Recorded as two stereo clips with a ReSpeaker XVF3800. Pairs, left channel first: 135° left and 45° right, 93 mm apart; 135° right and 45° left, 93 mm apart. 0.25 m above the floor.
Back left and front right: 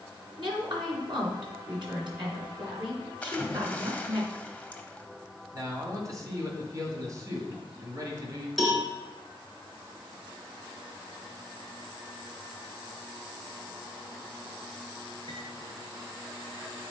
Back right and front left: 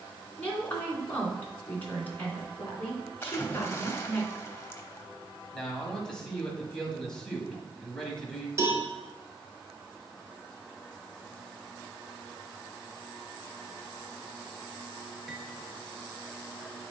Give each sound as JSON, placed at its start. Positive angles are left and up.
{"t": 0.4, "sound": "a woman speaking", "azimuth_deg": -65, "distance_m": 2.5}
{"t": 3.2, "sound": "a splash", "azimuth_deg": -165, "distance_m": 0.8}
{"t": 5.5, "sound": "a man speaking", "azimuth_deg": -55, "distance_m": 1.8}
{"t": 8.6, "sound": "a cowbell", "azimuth_deg": 50, "distance_m": 1.5}
{"t": 15.3, "sound": "cutlery clinking", "azimuth_deg": -40, "distance_m": 2.5}